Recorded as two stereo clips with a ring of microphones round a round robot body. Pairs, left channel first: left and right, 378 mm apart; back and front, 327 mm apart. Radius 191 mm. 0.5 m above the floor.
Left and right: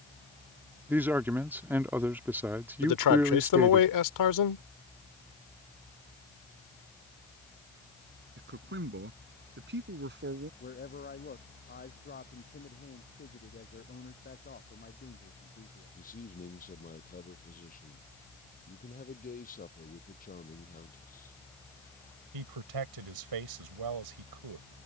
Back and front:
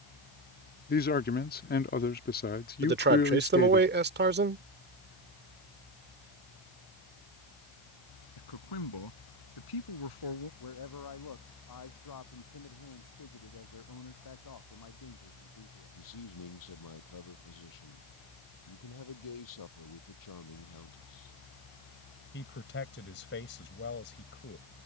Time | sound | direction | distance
0.9 | a man speaking | 170° right | ?
2.8 | a man speaking | 55° left | ?
8.4 | a man speaking | 155° right | ?
10.6 | a man speaking | 155° left | ?
15.9 | a man speaking | 160° left | ?
22.3 | a man speaking | 120° right | ?